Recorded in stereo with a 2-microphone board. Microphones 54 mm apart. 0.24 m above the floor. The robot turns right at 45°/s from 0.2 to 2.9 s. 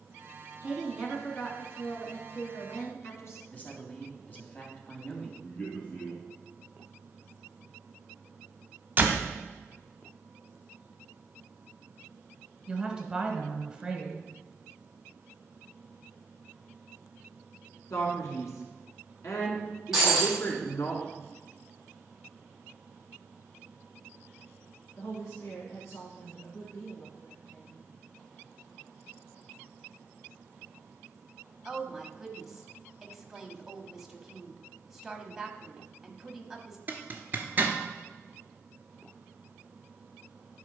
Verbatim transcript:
Katie never forgot the thrill it would create her when, after. This, I believe, is a fact unknown. You get the feel. You'll have to buy them, I'm afraid. Socrates. And it's a different knowledge. The Holy Spirit had softened a good deal of that pain. Oh my goodness, exclaimed old Mister King, starting backward and putting up his...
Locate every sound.
0.6 s a woman speaking: 30° right, 2 m; by 3.4 s 75° left, 2 m
3.5 s a man speaking: 30° left (ahead or behind), 1.8 m
5.4 s a man speaking: 25° left (ahead or behind), 2.0 m
9.0 s a door slam: 35° right (ahead or behind), 1.1 m
12.7 s a woman speaking: 15° right (ahead or behind), 1.4 m
17.9 s a man speaking: 65° left (ahead or behind), 2.5 m
19.9 s breaking glass: 10° right (ahead or behind), 4 m
25.0 s a woman speaking: 55° left (ahead or behind), 2.5 m
31.6 s a woman speaking: 5° right (ahead or behind), 1.2 m
36.9 s a zipper: 35° right (ahead or behind), 1.1 m